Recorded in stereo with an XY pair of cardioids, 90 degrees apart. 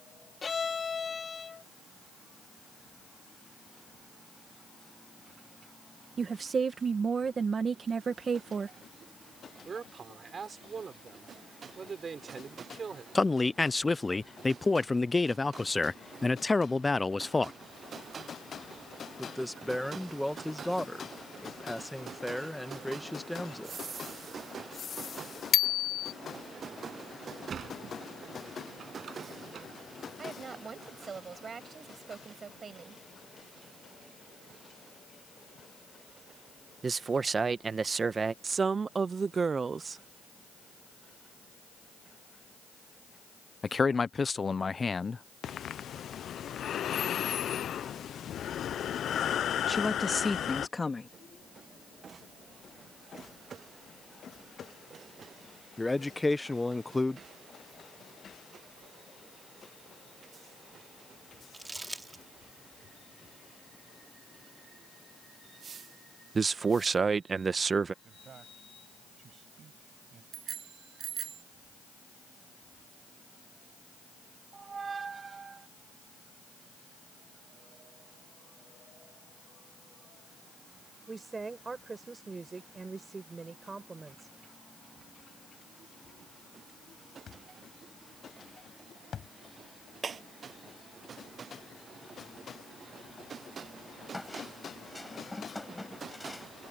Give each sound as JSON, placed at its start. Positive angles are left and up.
{"t": 0.4, "sound": "a violin", "azimuth_deg": 40}
{"t": 6.2, "sound": "a woman speaking", "azimuth_deg": -45}
{"t": 9.7, "sound": "a man speaking", "azimuth_deg": -45}
{"t": 13.2, "sound": "a man speaking", "azimuth_deg": 20}
{"t": 19.2, "sound": "a man speaking", "azimuth_deg": 0}
{"t": 25.5, "sound": "a bicycle bell", "azimuth_deg": 65}
{"t": 27.5, "sound": "a sliding door", "azimuth_deg": -60}
{"t": 30.2, "sound": "a woman speaking", "azimuth_deg": -45}
{"t": 36.8, "sound": "a man speaking", "azimuth_deg": -35}
{"t": 38.4, "sound": "a woman speaking", "azimuth_deg": -40}
{"t": 43.6, "sound": "a man speaking", "azimuth_deg": 30}
{"t": 45.4, "sound": "breathing", "azimuth_deg": 65}
{"t": 49.7, "sound": "a woman speaking", "azimuth_deg": 25}
{"t": 55.8, "sound": "a man speaking", "azimuth_deg": 15}
{"t": 61.5, "sound": "crumpling", "azimuth_deg": -20}
{"t": 66.3, "sound": "a man speaking", "azimuth_deg": -40}
{"t": 68.0, "sound": "a man speaking", "azimuth_deg": -55}
{"t": 70.3, "sound": "a bicycle bell", "azimuth_deg": -55}
{"t": 74.5, "sound": "a squeak", "azimuth_deg": -40}
{"t": 81.1, "sound": "a woman speaking", "azimuth_deg": -30}
{"t": 87.3, "sound": "a thud", "azimuth_deg": 60}
{"t": 90.0, "sound": "breaking glass", "azimuth_deg": -45}
{"t": 94.1, "sound": "a squeak", "azimuth_deg": 10}